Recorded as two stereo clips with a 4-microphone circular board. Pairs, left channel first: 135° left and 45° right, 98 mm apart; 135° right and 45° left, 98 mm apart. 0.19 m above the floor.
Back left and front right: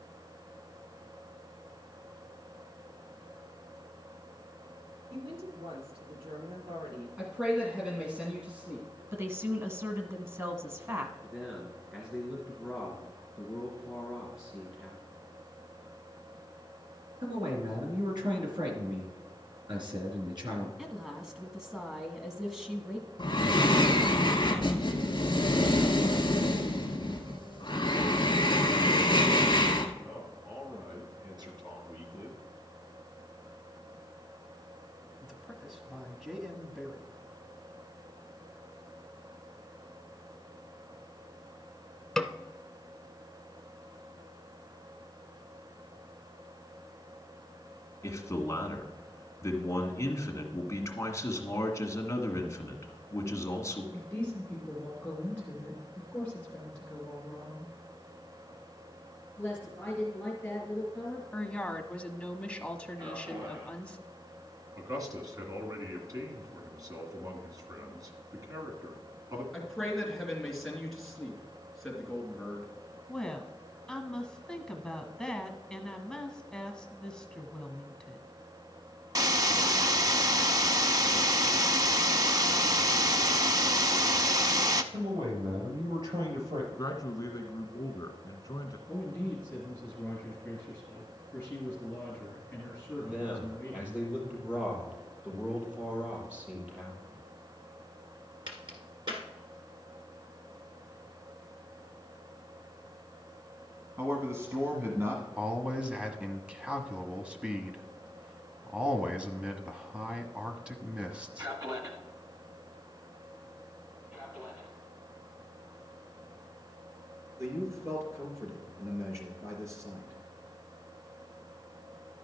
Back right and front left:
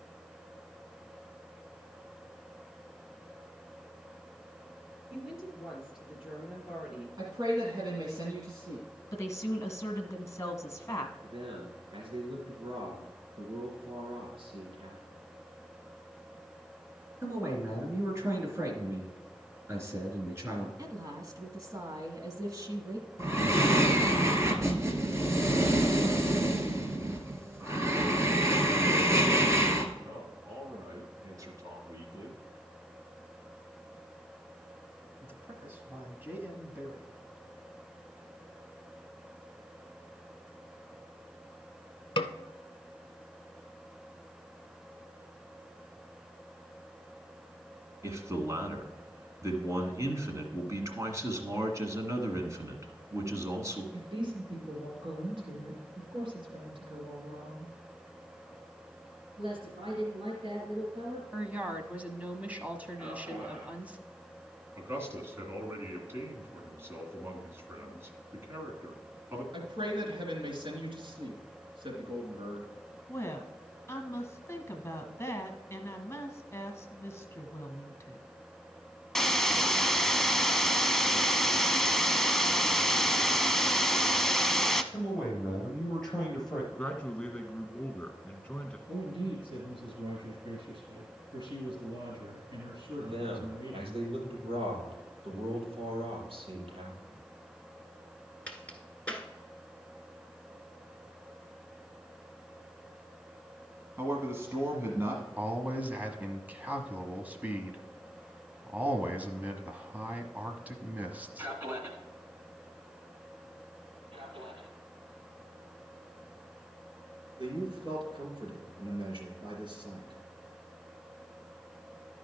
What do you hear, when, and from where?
5.1 s a woman speaking: 40° right, 3 m
7.2 s a man speaking: 30° left, 1.5 m
9.1 s a woman speaking: 90° right, 1.5 m
11.2 s a man speaking: 40° left, 2.5 m
17.2 s a man speaking: 15° right, 3.5 m
20.8 s a woman speaking: 40° left, 1.3 m
23.2 s breathing: 100° left, 1.2 m
30.0 s a man speaking: 5° right, 3.5 m
35.2 s a man speaking: 30° left, 1.3 m
42.2 s a snare drum: 140° right, 0.6 m
48.0 s a man speaking: 90° left, 1.6 m
53.9 s a woman speaking: 60° left, 3 m
59.4 s a woman speaking: 65° left, 3.5 m
61.3 s a woman speaking: 80° left, 1.0 m
63.0 s a man speaking: 30° right, 2.5 m
64.8 s a man speaking: 10° right, 2.5 m
69.5 s a man speaking: 50° left, 3 m
73.1 s a woman speaking: 150° right, 1.2 m
79.2 s a hiss: 50° right, 0.6 m
84.9 s a man speaking: 50° right, 3.5 m
86.7 s a man speaking: 150° left, 1.7 m
88.9 s a man speaking: 65° left, 3 m
93.0 s a man speaking: 35° left, 4 m
98.5 s a crack: 60° right, 1.4 m
104.0 s a man speaking: straight ahead, 1.4 m
105.4 s a man speaking: 10° left, 1.0 m
111.4 s a man speaking: 15° right, 2.5 m
114.1 s a man speaking: 30° left, 4 m
117.4 s a man speaking: 15° left, 3.5 m